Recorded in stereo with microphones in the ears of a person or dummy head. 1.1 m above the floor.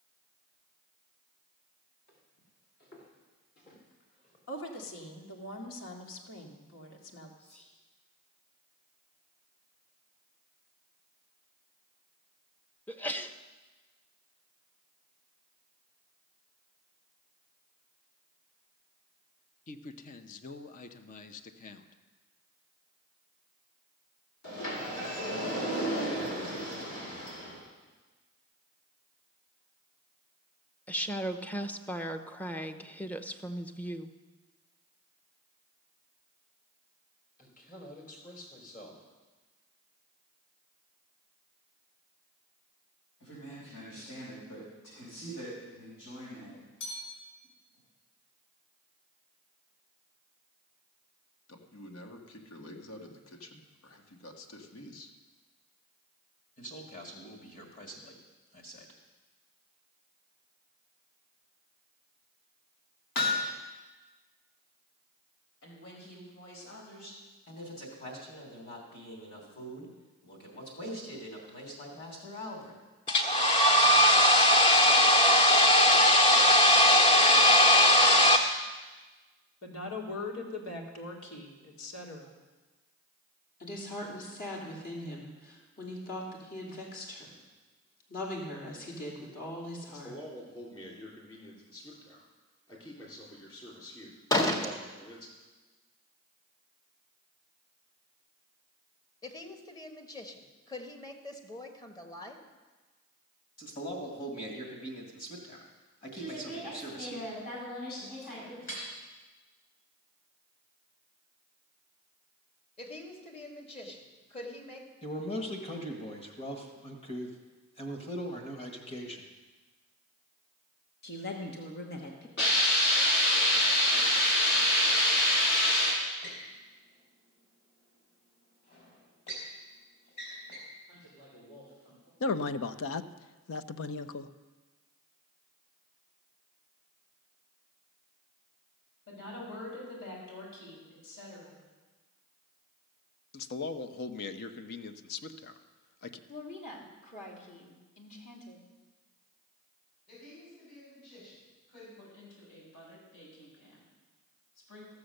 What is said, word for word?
Over the scene, the warm sun of spring poured its melody. He pretends no itemized account. A shadow cast by our crag hid us from his view. I cannot express myself. Every man can understand it, but to conceive it and enjoying it. Don't you and ever kick your legs out in the kitchen, or have you got stiff knees? Miss Oldcastle will be here presently, I said. And when he employs others, and if it's a question of there not being enough food, look at what's wasted in a place like Master Albert. But not a word of the back door key, et cetera. And his heart was sad within him when he thought that he had vexed her, loving her as he did with all his heart. The law won't hold me at your convenience in Smithtown. I keep myself at your service here. If he was to be a magician, could he make this boy come to life? Since the law won't hold me at your convenience in Smithtown, I keep myself at your service here. The Babylonish Hittite books. If he was to be a magician, could he make... They were mostly country boys, rough, uncouth, and with little or no education. She led me to a room that had... Never mind about that, laughed the bunny uncle. But not a word of the back door key, et cetera. Since the law won't hold me at your convenience in Smithtown, I can... Lorena, cried he, enchanted. If he was to be a magician, could he put into a buttered baking pan, sprinkle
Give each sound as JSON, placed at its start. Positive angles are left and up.
{"t": 2.1, "sound": "footsteps", "side_deg": 70, "distance_m": 5.5}
{"t": 4.5, "sound": "a woman speaking", "side_deg": 80, "distance_m": 2.0}
{"t": 7.4, "sound": "whispering", "side_deg": 45, "distance_m": 5.0}
{"t": 12.9, "sound": "a sneeze", "side_deg": 15, "distance_m": 0.7}
{"t": 19.7, "sound": "a man speaking", "side_deg": 50, "distance_m": 0.7}
{"t": 24.4, "sound": "a sliding door", "side_deg": 70, "distance_m": 4.5}
{"t": 30.9, "sound": "a woman speaking", "side_deg": 15, "distance_m": 0.7}
{"t": 37.4, "sound": "a man speaking", "side_deg": 55, "distance_m": 4.0}
{"t": 43.2, "sound": "a man speaking", "side_deg": 70, "distance_m": 4.5}
{"t": 46.8, "sound": "a bell", "side_deg": 60, "distance_m": 4.0}
{"t": 51.5, "sound": "a man speaking", "side_deg": 85, "distance_m": 1.7}
{"t": 56.6, "sound": "a man speaking", "side_deg": 35, "distance_m": 1.9}
{"t": 63.1, "sound": "hammering", "side_deg": 45, "distance_m": 1.4}
{"t": 65.6, "sound": "a woman speaking", "side_deg": 80, "distance_m": 4.5}
{"t": 67.5, "sound": "a man speaking", "side_deg": 45, "distance_m": 3.0}
{"t": 73.1, "sound": "a hair dryer", "side_deg": 35, "distance_m": 1.0}
{"t": 79.6, "sound": "a woman speaking", "side_deg": 80, "distance_m": 2.5}
{"t": 83.6, "sound": "a woman speaking", "side_deg": 60, "distance_m": 2.5}
{"t": 89.9, "sound": "a man speaking", "side_deg": 30, "distance_m": 3.5}
{"t": 94.3, "sound": "a door slam", "side_deg": 10, "distance_m": 0.7}
{"t": 99.2, "sound": "a woman speaking", "side_deg": 30, "distance_m": 1.4}
{"t": 103.6, "sound": "a man speaking", "side_deg": 35, "distance_m": 2.5}
{"t": 106.2, "sound": "a woman speaking", "side_deg": 60, "distance_m": 6.5}
{"t": 108.6, "sound": "dripping", "side_deg": 40, "distance_m": 3.5}
{"t": 112.8, "sound": "a woman speaking", "side_deg": 45, "distance_m": 2.5}
{"t": 115.0, "sound": "a man speaking", "side_deg": 25, "distance_m": 1.5}
{"t": 121.0, "sound": "a woman speaking", "side_deg": 40, "distance_m": 1.2}
{"t": 122.4, "sound": "a hiss", "side_deg": 65, "distance_m": 7.5}
{"t": 126.2, "sound": "a squeak", "side_deg": 50, "distance_m": 4.0}
{"t": 130.9, "sound": "a man speaking", "side_deg": 70, "distance_m": 3.5}
{"t": 132.2, "sound": "a man speaking", "side_deg": 80, "distance_m": 0.6}
{"t": 139.1, "sound": "a woman speaking", "side_deg": 75, "distance_m": 5.5}
{"t": 143.3, "sound": "a man speaking", "side_deg": 65, "distance_m": 0.8}
{"t": 146.3, "sound": "a woman speaking", "side_deg": 50, "distance_m": 2.5}
{"t": 150.1, "sound": "a woman speaking", "side_deg": 55, "distance_m": 7.0}
{"t": 152.0, "sound": "a woman speaking", "side_deg": 80, "distance_m": 6.0}